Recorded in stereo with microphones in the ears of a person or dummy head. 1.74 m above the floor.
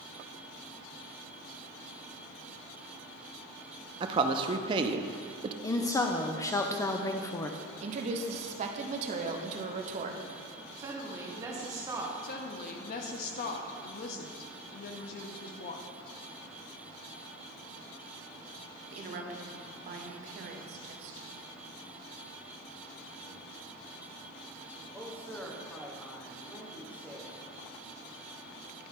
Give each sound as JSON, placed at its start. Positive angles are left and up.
{"t": 4.0, "sound": "a man speaking", "side_deg": -30, "distance_m": 0.5}
{"t": 5.6, "sound": "a woman speaking", "side_deg": 20, "distance_m": 0.5}
{"t": 7.8, "sound": "a woman speaking", "side_deg": -40, "distance_m": 0.6}
{"t": 10.8, "sound": "a woman speaking", "side_deg": -20, "distance_m": 1.2}
{"t": 12.2, "sound": "a woman speaking", "side_deg": 45, "distance_m": 1.0}
{"t": 18.9, "sound": "a woman speaking", "side_deg": -45, "distance_m": 0.8}
{"t": 24.9, "sound": "a man speaking", "side_deg": 10, "distance_m": 1.3}